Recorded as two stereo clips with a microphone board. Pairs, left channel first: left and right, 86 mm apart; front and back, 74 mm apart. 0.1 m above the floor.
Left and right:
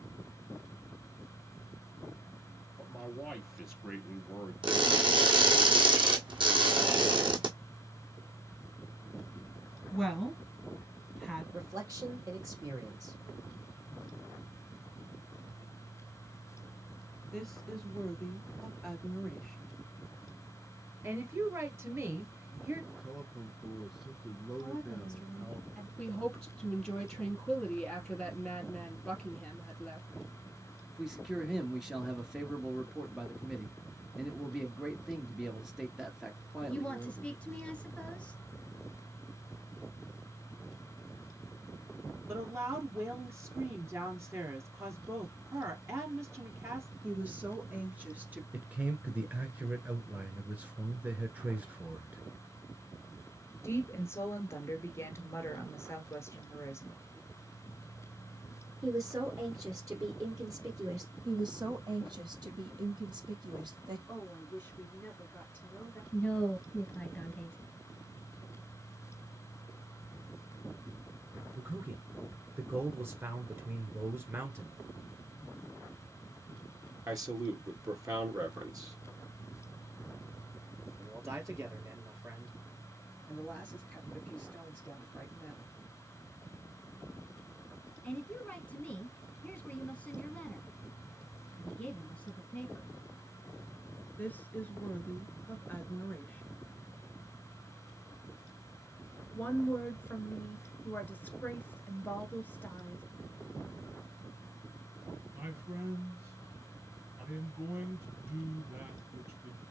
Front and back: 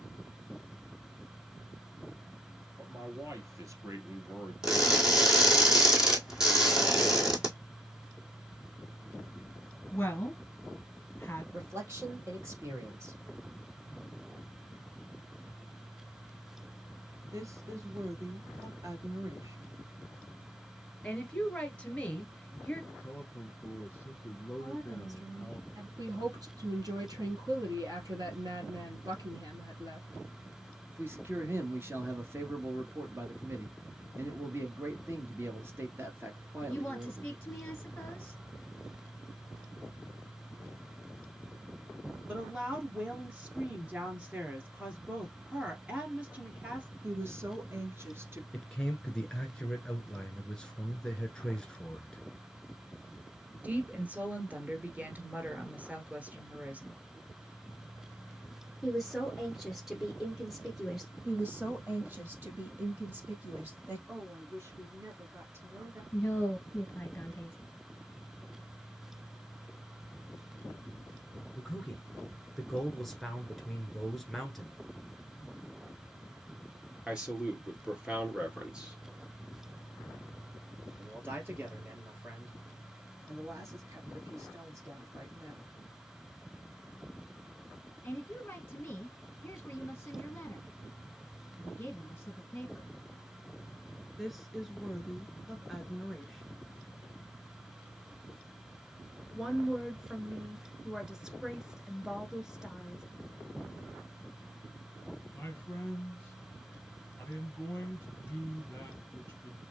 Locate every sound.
2.8 s a man speaking: 170° right, 1.7 m
4.6 s crushing: 100° right, 1.9 m
9.9 s a woman speaking: straight ahead, 1.1 m
11.5 s a man speaking: 135° right, 3 m
17.3 s a woman speaking: 175° left, 1.5 m
21.0 s a woman speaking: 65° right, 1.3 m
22.9 s a man speaking: 15° right, 1.2 m
24.6 s a woman speaking: 170° left, 2.5 m
26.0 s a woman speaking: 170° left, 2.5 m
30.9 s a man speaking: 170° right, 1.5 m
36.6 s a woman speaking: 40° left, 1.2 m
42.3 s a woman speaking: 120° right, 1.6 m
47.0 s a woman speaking: 150° right, 1.7 m
48.5 s a man speaking: 65° right, 1.1 m
53.6 s a woman speaking: 125° left, 1.3 m
58.8 s a woman speaking: 95° right, 1.5 m
61.2 s a woman speaking: 120° right, 3 m
64.1 s a woman speaking: 150° left, 2 m
66.1 s a woman speaking: 35° left, 1.1 m
71.5 s a man speaking: 85° right, 1.3 m
77.1 s a man speaking: 110° right, 2 m
81.0 s a man speaking: 130° right, 2.5 m
83.2 s a woman speaking: 160° left, 2 m
88.0 s a woman speaking: 40° left, 1.1 m
94.2 s a woman speaking: 95° left, 1.1 m
99.3 s a woman speaking: 115° left, 1.2 m
105.3 s a man speaking: 60° right, 1.7 m